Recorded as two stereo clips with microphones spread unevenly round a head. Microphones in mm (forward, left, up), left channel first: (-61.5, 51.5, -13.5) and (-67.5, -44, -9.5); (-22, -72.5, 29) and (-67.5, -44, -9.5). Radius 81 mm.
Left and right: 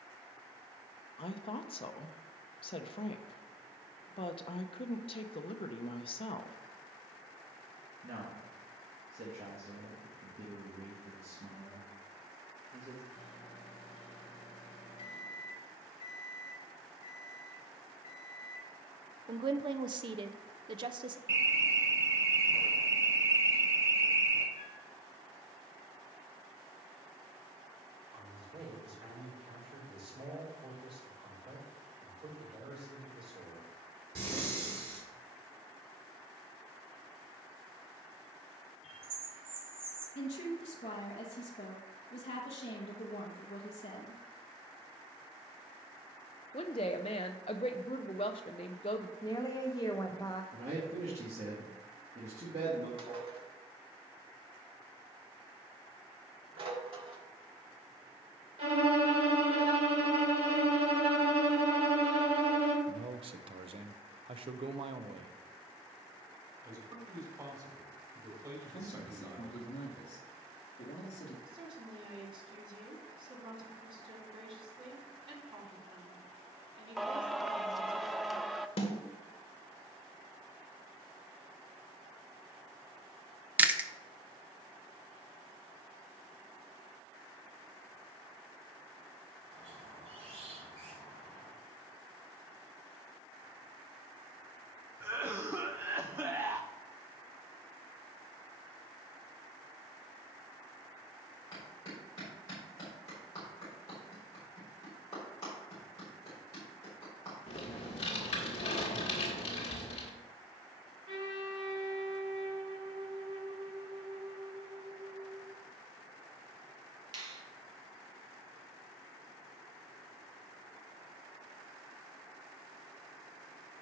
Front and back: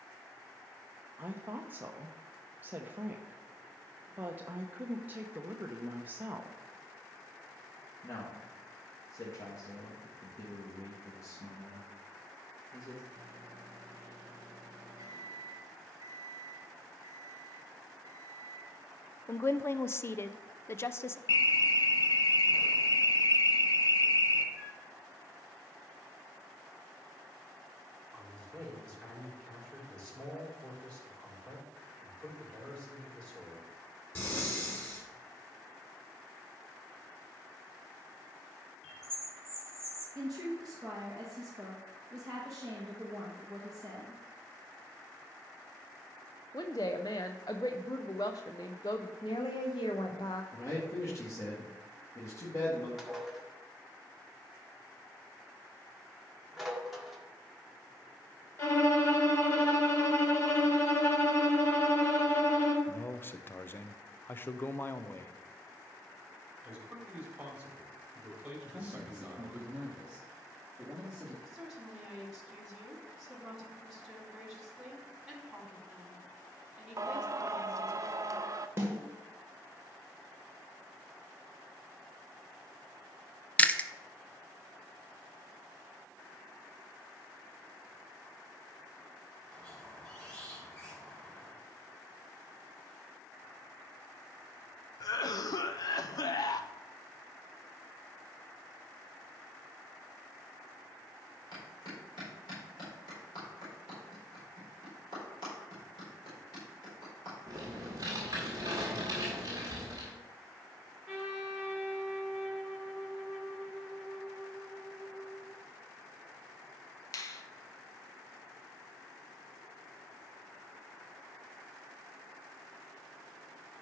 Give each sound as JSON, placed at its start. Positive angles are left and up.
{"t": 1.2, "sound": "a woman speaking", "azimuth_deg": 105, "distance_m": 0.7}
{"t": 8.0, "sound": "a man speaking", "azimuth_deg": -65, "distance_m": 1.7}
{"t": 13.1, "sound": "a microwave", "azimuth_deg": 80, "distance_m": 1.7}
{"t": 19.3, "sound": "a woman speaking", "azimuth_deg": -105, "distance_m": 0.6}
{"t": 21.3, "sound": "an alarm", "azimuth_deg": -45, "distance_m": 0.7}
{"t": 24.6, "sound": "a flute", "azimuth_deg": 50, "distance_m": 4.0}
{"t": 28.1, "sound": "a man speaking", "azimuth_deg": -115, "distance_m": 4.5}
{"t": 34.1, "sound": "breathing", "azimuth_deg": -70, "distance_m": 3.5}
{"t": 38.8, "sound": "a bird", "azimuth_deg": -110, "distance_m": 2.5}
{"t": 40.1, "sound": "a woman speaking", "azimuth_deg": 60, "distance_m": 1.0}
{"t": 46.5, "sound": "a woman speaking", "azimuth_deg": 40, "distance_m": 0.5}
{"t": 49.2, "sound": "a woman speaking", "azimuth_deg": 15, "distance_m": 0.8}
{"t": 50.5, "sound": "a man speaking", "azimuth_deg": -70, "distance_m": 1.9}
{"t": 53.0, "sound": "dishes clattering", "azimuth_deg": -115, "distance_m": 1.7}
{"t": 58.6, "sound": "a violin", "azimuth_deg": -50, "distance_m": 1.7}
{"t": 62.9, "sound": "a man speaking", "azimuth_deg": -105, "distance_m": 0.8}
{"t": 66.6, "sound": "a man speaking", "azimuth_deg": -145, "distance_m": 3.5}
{"t": 68.6, "sound": "a man speaking", "azimuth_deg": 75, "distance_m": 3.0}
{"t": 71.5, "sound": "a woman speaking", "azimuth_deg": -125, "distance_m": 3.5}
{"t": 77.0, "sound": "singing", "azimuth_deg": 175, "distance_m": 0.6}
{"t": 78.8, "sound": "a snare drum", "azimuth_deg": 100, "distance_m": 1.3}
{"t": 83.6, "sound": "chewing", "azimuth_deg": -150, "distance_m": 0.6}
{"t": 89.5, "sound": "a squeak", "azimuth_deg": -85, "distance_m": 3.5}
{"t": 95.0, "sound": "a cough", "azimuth_deg": -40, "distance_m": 0.6}
{"t": 101.5, "sound": "a clap", "azimuth_deg": 15, "distance_m": 4.5}
{"t": 107.5, "sound": "typing on a keyboard", "azimuth_deg": 65, "distance_m": 1.6}
{"t": 111.1, "sound": "a trumpet", "azimuth_deg": -120, "distance_m": 2.5}
{"t": 117.1, "sound": "a finger snap", "azimuth_deg": -30, "distance_m": 0.7}